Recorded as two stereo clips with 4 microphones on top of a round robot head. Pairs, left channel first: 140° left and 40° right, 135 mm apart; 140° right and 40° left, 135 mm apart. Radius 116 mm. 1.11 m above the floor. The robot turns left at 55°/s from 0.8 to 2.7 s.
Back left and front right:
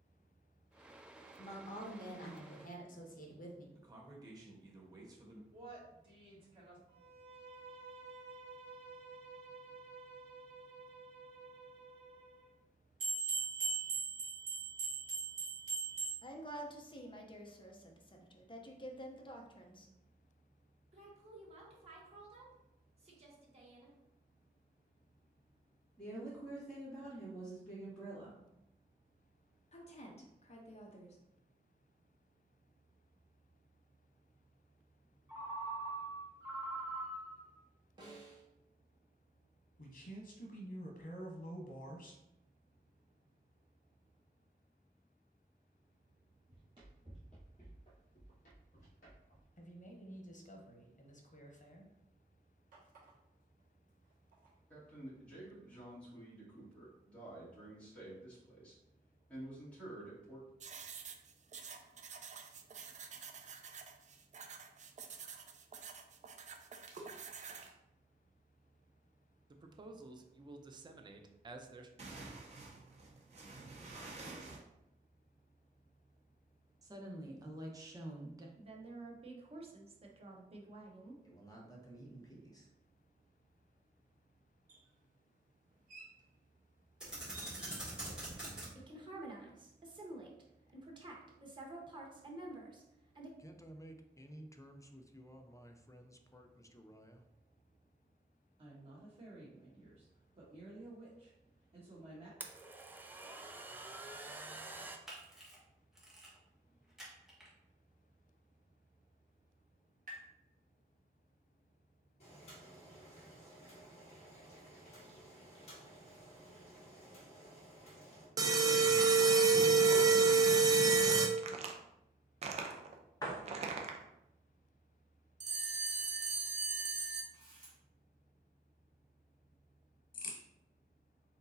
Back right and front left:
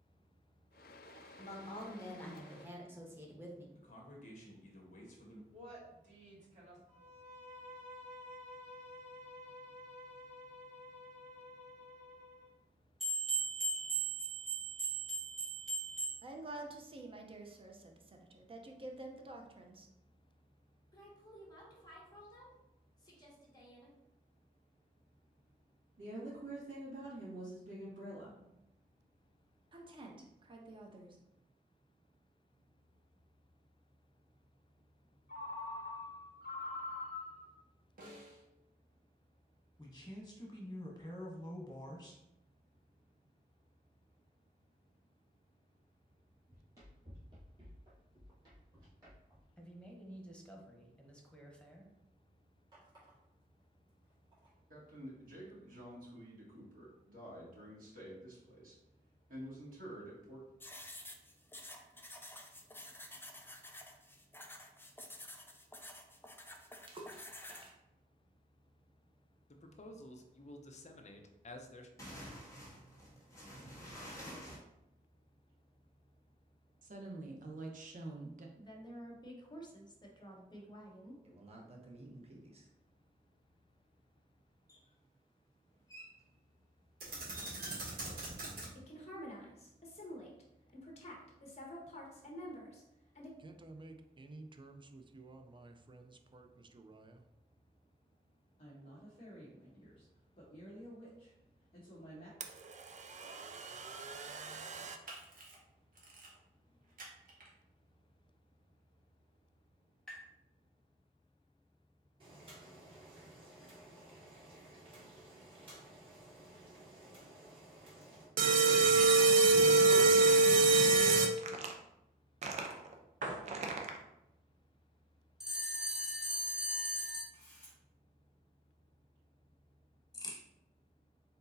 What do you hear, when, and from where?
1.4 s a woman speaking: 170° right, 1.0 m; by 3.6 s 115° left, 1.0 m
3.8 s a man speaking: 105° right, 1.2 m
5.5 s a woman speaking: 10° left, 2.5 m
6.9 s a violin: 10° left, 1.3 m
13.0 s a bell: 45° right, 2.0 m
16.2 s a woman speaking: 90° left, 0.8 m
20.9 s a woman speaking: 80° right, 1.7 m
26.0 s a woman speaking: 55° left, 2.0 m
29.7 s a woman speaking: 95° left, 0.9 m
35.3 s a ringtone: 120° right, 0.8 m
38.0 s a snare drum: 20° left, 1.3 m
39.8 s a man speaking: 155° left, 0.9 m
46.5 s running footsteps: 25° right, 1.2 m; by 49.5 s 105° left, 2.5 m
49.6 s a man speaking: 140° left, 1.0 m
52.7 s a running tap: 20° right, 1.8 m
54.7 s a man speaking: 55° left, 2.5 m
60.6 s writing: 65° right, 0.5 m
66.9 s a splash: 10° right, 0.8 m
69.5 s a man speaking: 100° right, 0.5 m
72.0 s tearing paper: 75° right, 1.5 m
76.8 s a woman speaking: 25° left, 1.0 m
78.6 s a woman speaking: 85° right, 1.0 m
81.2 s a man speaking: 80° left, 1.2 m
84.7 s a squeak: 70° right, 0.9 m
87.0 s typing on a keyboard: 45° left, 2 m
88.8 s a woman speaking: 100° right, 1.2 m
93.4 s a man speaking: 80° left, 0.5 m
98.6 s a woman speaking: 90° right, 1.0 m
102.4 s a blender: 35° left, 0.5 m
105.1 s a camera shutter: 45° left, 1.3 m
110.1 s tapping: 55° right, 1.5 m
112.2 s boiling: 95° left, 1.8 m
118.4 s an alarm: 25° left, 0.5 m
121.4 s a crack: straight ahead, 0.5 m
123.2 s a door slam: 75° left, 0.9 m
125.4 s a bell: 45° right, 0.9 m
127.3 s a camera shutter: 65° right, 0.9 m
130.1 s a crack: 155° left, 0.8 m